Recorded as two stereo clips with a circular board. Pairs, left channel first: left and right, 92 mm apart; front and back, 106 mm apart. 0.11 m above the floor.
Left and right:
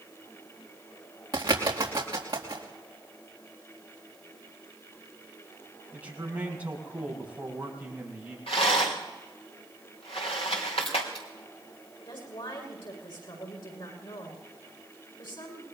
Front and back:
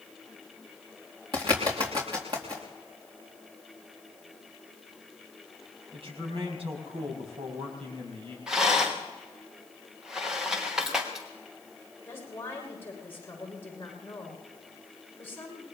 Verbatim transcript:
It should remain till cool before working in the yeast. Just why he took this trouble he did not know. For some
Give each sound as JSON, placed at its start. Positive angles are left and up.
{"t": 1.3, "sound": "a bird", "azimuth_deg": -135, "distance_m": 4.0}
{"t": 5.9, "sound": "a man speaking", "azimuth_deg": -165, "distance_m": 5.0}
{"t": 8.5, "sound": "a rattle", "azimuth_deg": 95, "distance_m": 3.0}
{"t": 12.1, "sound": "a woman speaking", "azimuth_deg": 70, "distance_m": 8.5}